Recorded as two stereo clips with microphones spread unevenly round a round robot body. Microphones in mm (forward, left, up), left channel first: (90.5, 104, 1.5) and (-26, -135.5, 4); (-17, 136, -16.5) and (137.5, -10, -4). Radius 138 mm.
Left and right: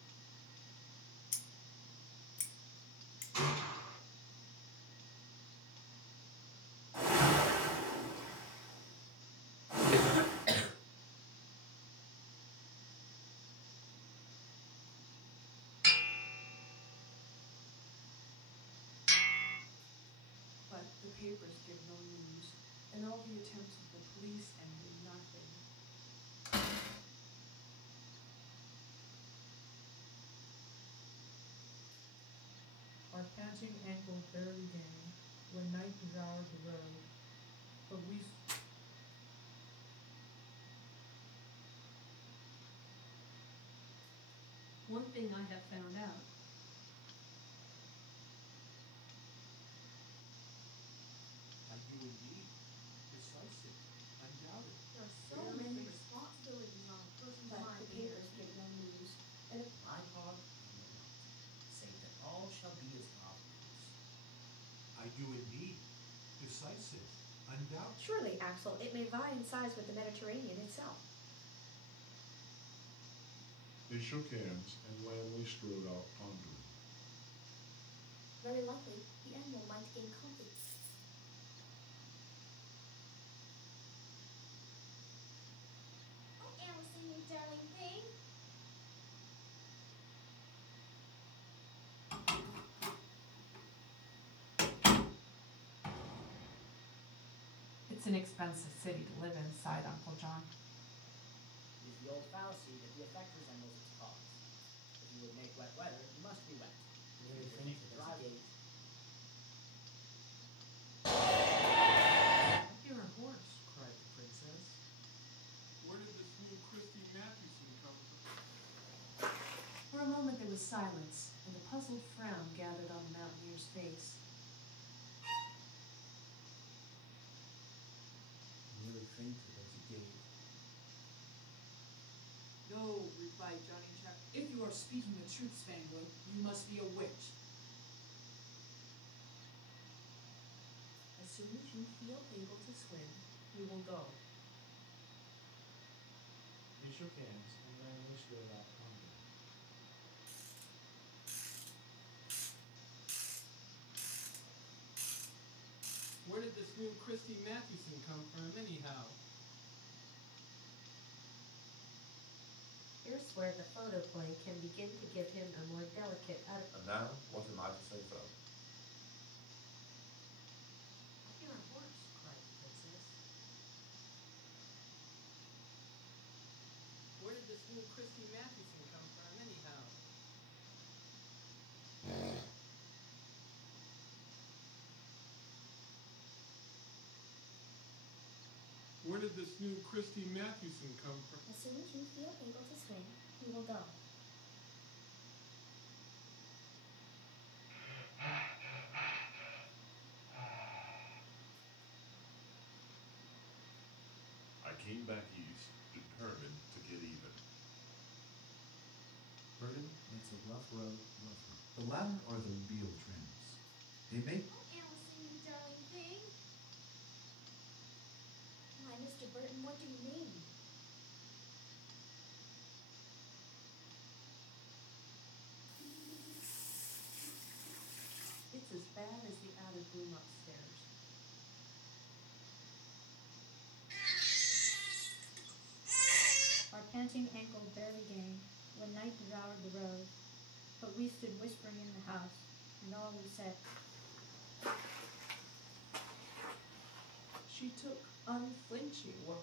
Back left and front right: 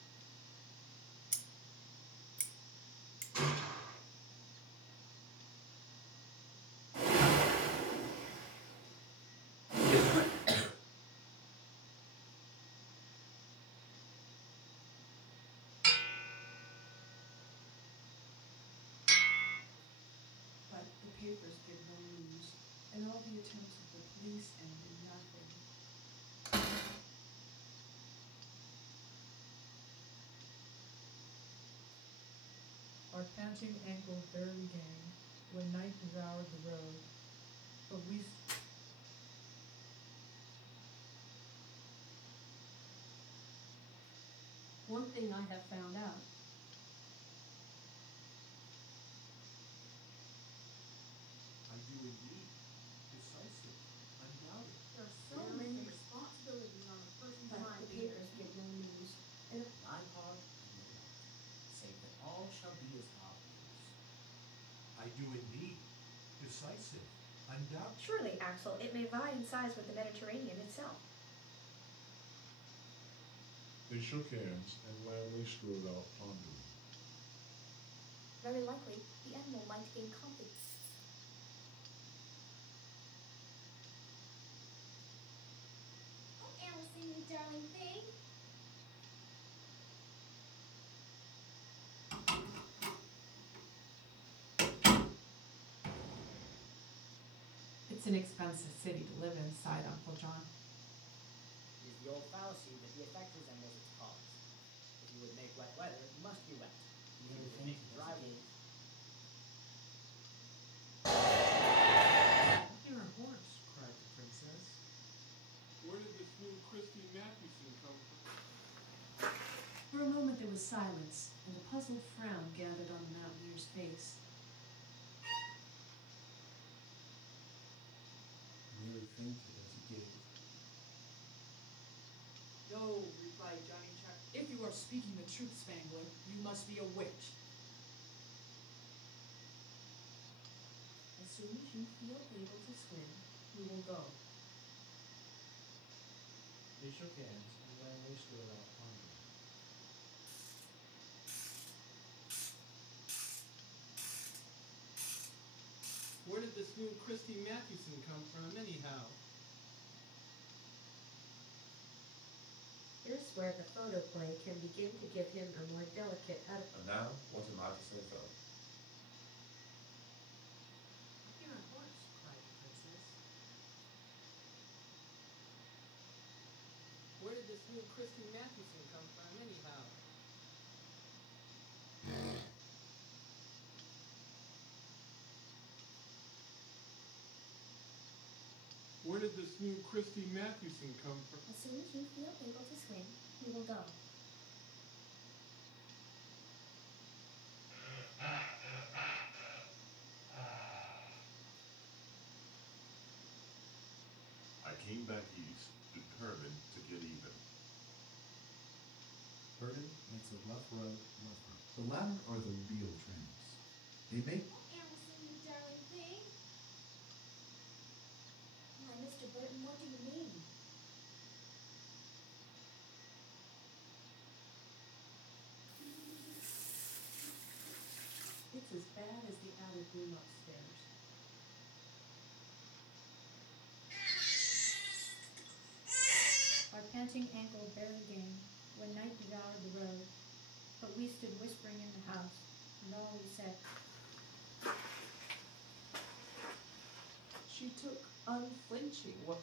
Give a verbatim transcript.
But the papers give no news, and all the attempts of the police end in nothing. Our panting ankles barely gained when night devoured the road, but we One thing I have found out. Are you indeed decisive and doubted? There are so there many responsibilities on a person's but mind. But the papers get no news. And if iPod and the night, say that all shall be as thou wills. Are you indeed decisive and doubted? Surely, Axel, it may vie in size with the Mediterranean itself. They shook hands, and Lamley strode out pondering. Very likely, the animal might gain confidence. Oh, Allison, you darling thing. It's an expensive city to live in, sighed Uncle John. It is the old fallacy that the effect resembles its cause. If you would make wet weather, you must be wet. If you would make dry days. I hear a horse, cried the princess. Where did this new Christine Mathewson come from? For a moment there was silence, and a puzzled frown gathered on the mountaineer's face. Nearly fainted as he gave. No, replied Johnny Chuck. If you are speaking the truth, Spangler, you must be a witch. As soon as you feel able to swim, you will go. They shook hands, and Lamley stood out pondering. Where did this new Christine Mathewson come from, anyhow? Here's where the photoplay can begin to give him a more delicate attitude. And now, what am I to say so? I hear a horse, cried the princess. Where did this new Christine Mathewson come from, anyhow? Where did this new Christine Mathewson come from? As soon as you feel able to swim, you will go. I came back east, determined to get even. Burden makes a rough road rougher. The latter are the real trends. They make... Oh, Allison, you darling thing. Why, Mister Burton, what do you mean? It's as bad as the outer room upstairs. Our panting ankle barely gained when night devoured the road, but we stood whispering in the house, and all we said. She took unflinching what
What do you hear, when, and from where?
1.3 s scissors: 45° left, 1.1 m
3.3 s a gunshot: 125° right, 2.5 m
6.9 s a whoosh: 40° right, 2 m
9.9 s a cough: 80° right, 1.3 m
15.8 s a bell: 70° right, 1.4 m
20.7 s a woman speaking: 25° right, 1.9 m
26.4 s a door slam: 30° left, 1.2 m
33.1 s a woman speaking: 15° left, 0.9 m
38.5 s crumpling: 175° left, 0.7 m
44.9 s a woman speaking: 65° left, 1.3 m
51.7 s a man speaking: 170° right, 1.7 m
54.9 s a woman speaking: 145° right, 1.4 m
57.5 s a woman speaking: 65° right, 1.6 m
59.7 s a man speaking: 140° right, 1.1 m
65.0 s a man speaking: 130° right, 2.5 m
68.0 s a woman speaking: 155° right, 0.9 m
73.9 s a man speaking: 25° right, 1.5 m
78.4 s a woman speaking: 45° left, 0.9 m
80.5 s a dropped coin: 70° right, 1.4 m
86.4 s a woman speaking: 55° right, 1.5 m
92.1 s a door slam: 20° right, 1.5 m
95.8 s an explosion: 35° right, 2 m
97.9 s a woman speaking: 30° right, 2 m
101.8 s a man speaking: 10° left, 1.2 m
107.2 s a man speaking: 110° right, 1.2 m
111.0 s a shout: 105° left, 1.1 m
112.7 s a woman speaking: 145° left, 1.1 m
115.8 s a man speaking: 135° right, 1.7 m
118.2 s footsteps: 70° right, 0.8 m; by 119.8 s 30° right, 1.3 m
119.9 s a woman speaking: 20° right, 2 m
125.2 s a violin: 125° right, 2.5 m
128.7 s a man speaking: 170° right, 0.9 m
132.7 s a woman speaking: 120° right, 1.9 m
134.3 s a woman speaking: 130° right, 2.5 m
141.2 s a woman speaking: 155° left, 1.0 m
146.8 s a man speaking: 130° right, 1.0 m
150.3 s a rattle: 130° right, 1.2 m
156.2 s a man speaking: 115° left, 1.2 m
163.0 s a woman speaking: 175° left, 1.9 m
166.7 s a man speaking: 40° right, 1.7 m
171.2 s a woman speaking: 30° right, 1.9 m
177.2 s a man speaking: 90° left, 1.1 m
182.0 s a squeak: 150° left, 0.7 m
189.0 s a man speaking: 115° right, 1.1 m
191.5 s a woman speaking: 60° right, 1.1 m
197.7 s breathing: 125° right, 2 m
204.6 s a man speaking: 170° right, 1.1 m
209.6 s a man speaking: 20° left, 1.6 m
211.8 s a man speaking: 165° right, 2 m
214.5 s a woman speaking: 145° right, 1.9 m
218.8 s a woman speaking: 25° right, 1.7 m
225.7 s a running tap: 15° right, 1.2 m
228.5 s a woman speaking: 160° left, 1.1 m
233.9 s a baby crying: 150° right, 0.8 m
236.7 s a woman speaking: 20° right, 1.2 m
243.6 s footsteps: 120° left, 0.8 m; by 247.4 s 130° right, 2 m
247.5 s a woman speaking: 15° left, 1.3 m